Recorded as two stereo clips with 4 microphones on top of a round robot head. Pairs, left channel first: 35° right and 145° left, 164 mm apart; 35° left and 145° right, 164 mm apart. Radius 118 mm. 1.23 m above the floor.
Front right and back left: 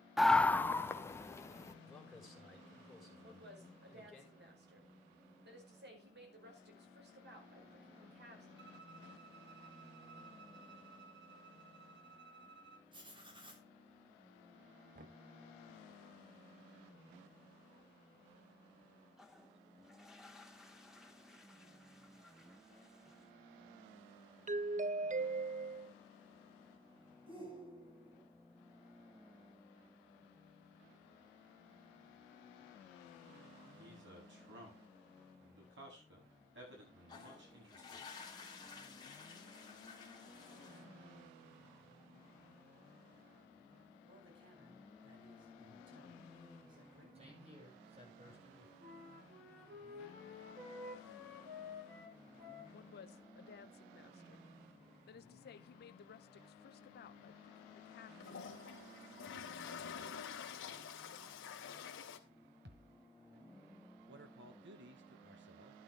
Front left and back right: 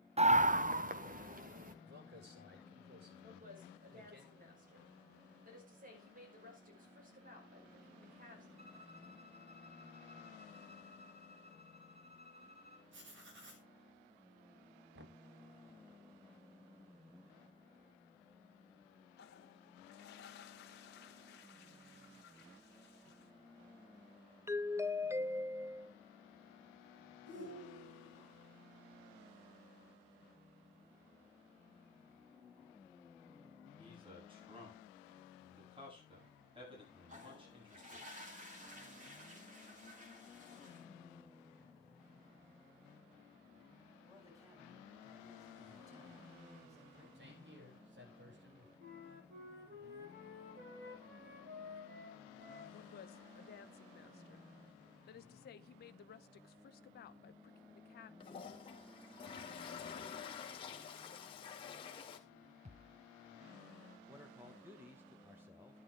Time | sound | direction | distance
0.2 | a scream | 125° right | 0.5 m
1.8 | a man speaking | 125° right | 6.5 m
3.2 | a woman speaking | 170° left | 5 m
8.6 | a violin | 160° left | 1.4 m
12.9 | writing | 150° right | 3.5 m
14.9 | knocking | 170° right | 0.8 m
19.2 | a toilet flushing | 60° left | 1.2 m
24.5 | a doorbell | 145° left | 0.5 m
27.3 | a shout | 150° right | 6 m
33.8 | a man speaking | 150° left | 9.5 m
37.1 | a toilet flushing | 100° right | 3.5 m
44.0 | a man speaking | 140° left | 9 m
47.1 | a man speaking | 155° right | 7.5 m
48.8 | a flute | straight behind | 9.5 m
52.7 | a woman speaking | straight ahead | 0.7 m
58.2 | a toilet flushing | 30° right | 2.0 m
62.6 | a thud | 165° left | 1.4 m
64.1 | a man speaking | 135° left | 1.1 m